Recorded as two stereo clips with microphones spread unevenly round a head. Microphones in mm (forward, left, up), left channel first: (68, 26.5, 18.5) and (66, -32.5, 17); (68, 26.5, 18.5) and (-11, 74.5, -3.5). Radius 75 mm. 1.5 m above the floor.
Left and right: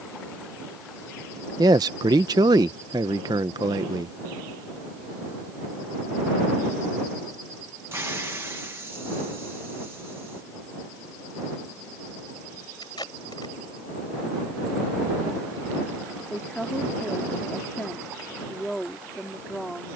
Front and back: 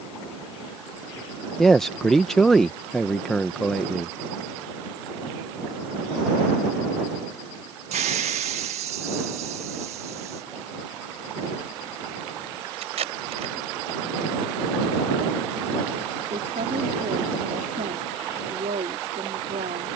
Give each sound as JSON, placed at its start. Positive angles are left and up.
{"t": 1.6, "sound": "a man speaking", "azimuth_deg": -115}
{"t": 7.9, "sound": "a hiss", "azimuth_deg": -165}
{"t": 12.8, "sound": "tape being pulled", "azimuth_deg": 140}
{"t": 16.3, "sound": "a woman speaking", "azimuth_deg": 175}